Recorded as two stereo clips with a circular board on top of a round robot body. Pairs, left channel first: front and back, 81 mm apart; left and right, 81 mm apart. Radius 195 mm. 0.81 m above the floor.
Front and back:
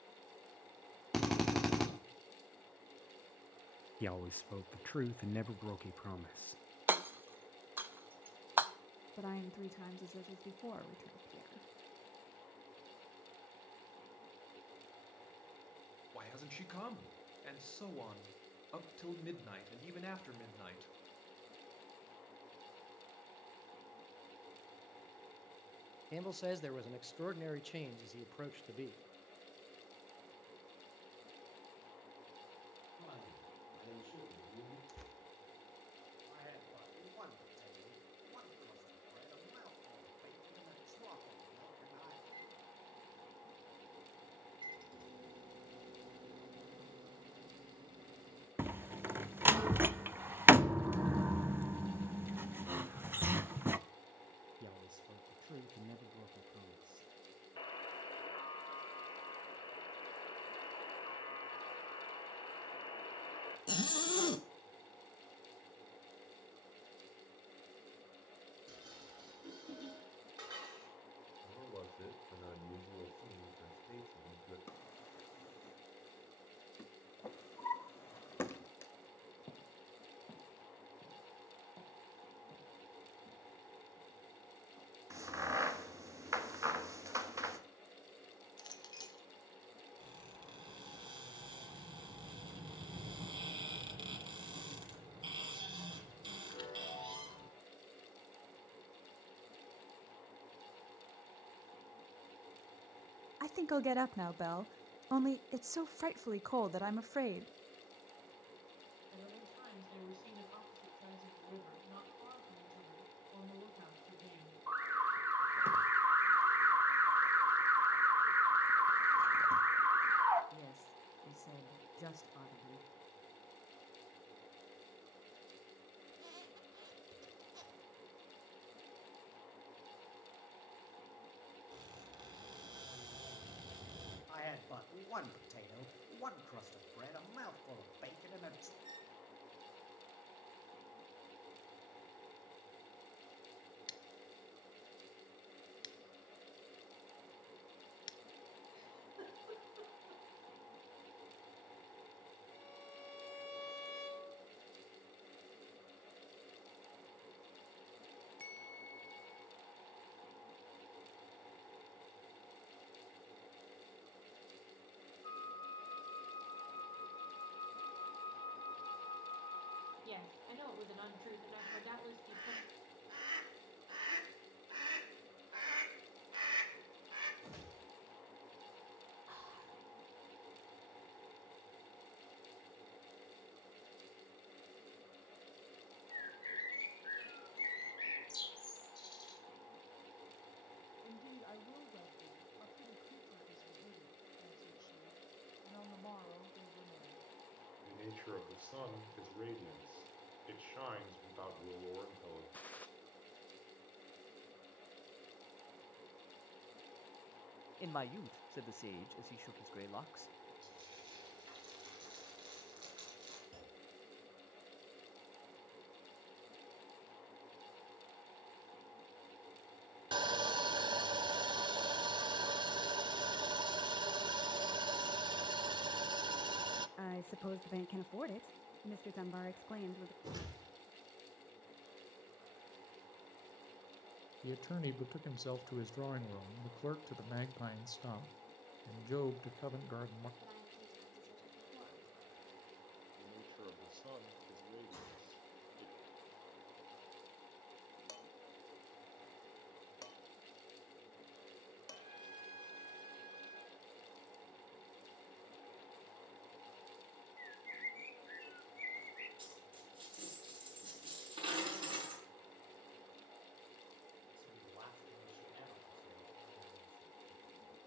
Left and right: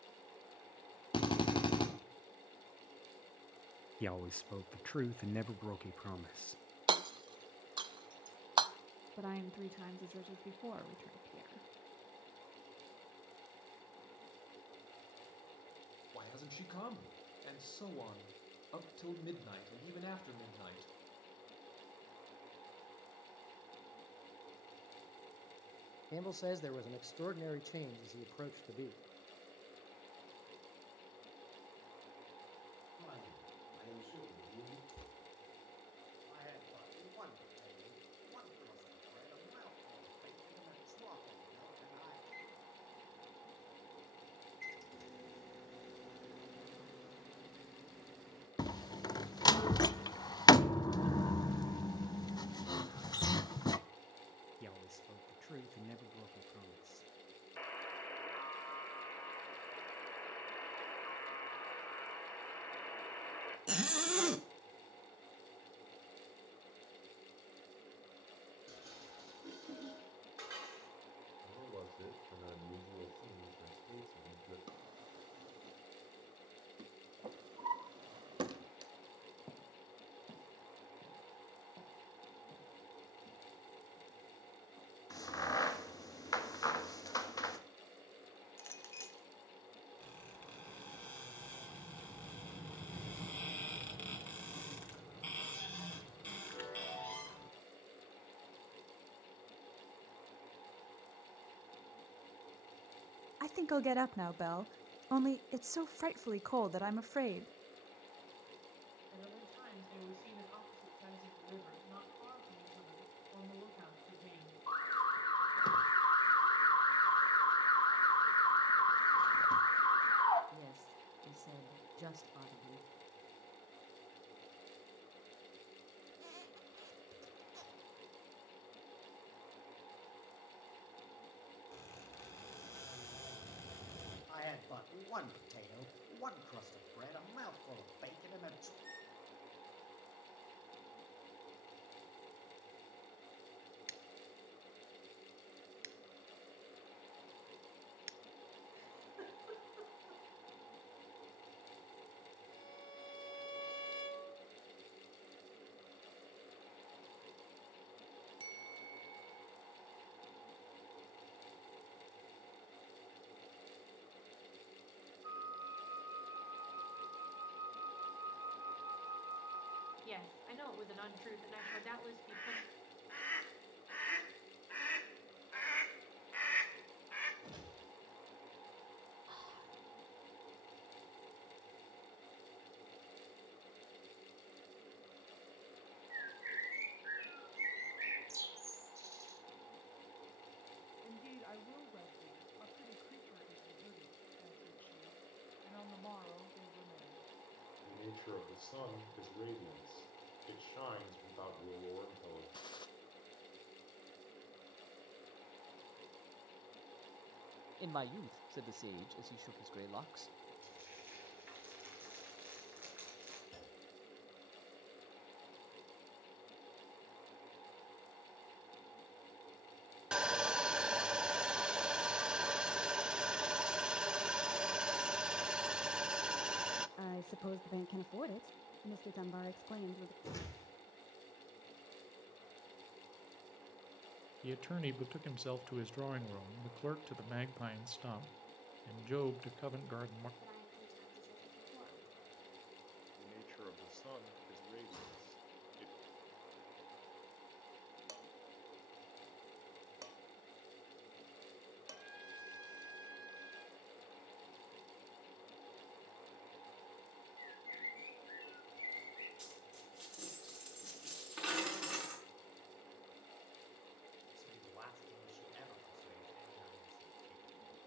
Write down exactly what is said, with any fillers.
He always spoke the truth and never broke a promise. But I am three times as rich as before, returned Pierre. Why hasn't she come? And so on, up till midnight, and even after midnight. Campbell says there was an extraordinary change as he approached the beach. Why, I am sure you. I had but one potato, one crust of bread, a mouthful of bacon, and a drop of milk, and I... He always spoke the truth and never broke a promise. Nor was it an unusual scene for a statesman to... I think I'll get up now, Belle. Only it's so frightfully cold that I'm afraid. At other times they were seen at opposite sides of the river, not far from each other, on the lookout for game. Yes, he said, just audibly. I had but one potato, one crust of bread, a mouthful of bacon, and a... Dr- Yes, I know it was an untruth, and I shall doubtless be put... Indeed, I will wed thee. A pretty creature is the hooded, answered she, and on the morrow they were married. The nature of the sun is radiance. It shines without will or intelligence. In my youth, said the sage as he shook his grey locks. I suppose the bank can afford it, Mister Dunbar exclaimed with a... The attorney betook himself to his drawing room, the clerk to the Magpie and Stump, and Job to Covent Garden Market. But I am three times as rich as before, returned. The nature of the sun is radiance. It...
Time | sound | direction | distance
1.1 | a drill | 85° left | 2.5 m
4.0 | a man speaking | 40° left | 0.6 m
6.9 | hammering | 115° right | 0.5 m
9.2 | a woman speaking | 30° right | 1.0 m
16.1 | a man speaking | 75° left | 2 m
26.1 | a man speaking | 85° left | 1.2 m
33.0 | a man speaking | 30° left | 4 m
34.9 | tearing paper | 85° left | 1.3 m
36.3 | a man speaking | 135° right | 3 m
42.3 | a microwave | straight behind | 1.3 m
48.6 | a door slam | 120° left | 0.7 m
54.6 | a man speaking | 175° left | 1.0 m
57.6 | a buzzer | 25° left | 1.8 m
63.7 | a zipper | 10° right | 1.1 m
68.7 | dishes clattering | 140° right | 7.5 m
71.4 | a man speaking | 60° right | 1.8 m
74.7 | a drawer | 65° right | 0.6 m
79.4 | footsteps | 15° left | 1.0 m
85.1 | a crack | 130° left | 1.9 m
88.6 | a clink | 30° left | 1.5 m
90.0 | a squeak | 160° left | 3 m
96.5 | a chime | 30° left | 1.7 m
103.4 | a woman speaking | 135° right | 0.6 m
109.1 | a woman speaking | 155° right | 5.5 m
114.7 | an alarm | 115° left | 1.4 m
120.5 | a woman speaking | 50° right | 1.2 m
126.1 | a squeak | 140° right | 1.6 m
131.7 | a squeak | 150° left | 2 m
134.3 | a man speaking | 50° left | 2.5 m
138.8 | a squeak | 155° left | 1.3 m
143.9 | scissors | 30° right | 0.5 m
148.7 | a giggle | 155° right | 3 m
152.5 | a violin | 55° left | 4.5 m
158.4 | a bell | 70° right | 0.7 m
165.2 | a flute | 35° right | 0.7 m
170.1 | a woman speaking | 170° left | 3.5 m
171.6 | a scream | 160° left | 3 m
177.4 | a whoosh | 125° right | 3.5 m
179.3 | whispering | 120° right | 4.5 m
186.1 | a bird | 35° right | 1.8 m
191.0 | a woman speaking | 25° left | 1.9 m
197.8 | a man speaking | 105° left | 3 m
202.5 | a gunshot | 70° left | 0.7 m
207.8 | a man speaking | 60° right | 0.5 m
210.6 | frying | 155° right | 5 m
213.5 | a clunk | 175° left | 4 m
220.1 | sawing | 170° right | 0.6 m
227.0 | a woman speaking | 65° left | 0.6 m
230.2 | a whoosh | 140° left | 3.5 m
234.4 | a man speaking | 15° right | 1.1 m
240.4 | a woman speaking | 140° right | 3 m
243.2 | a man speaking | 170° left | 1.5 m
244.9 | a gunshot | 55° left | 4 m
248.1 | dishes clattering | 45° right | 1.5 m
251.9 | a trumpet | 165° right | 7 m
257.4 | a bird | 60° left | 1.6 m
259.4 | a dropped coin | 170° right | 5 m
264.4 | a man speaking | straight behind | 4.5 m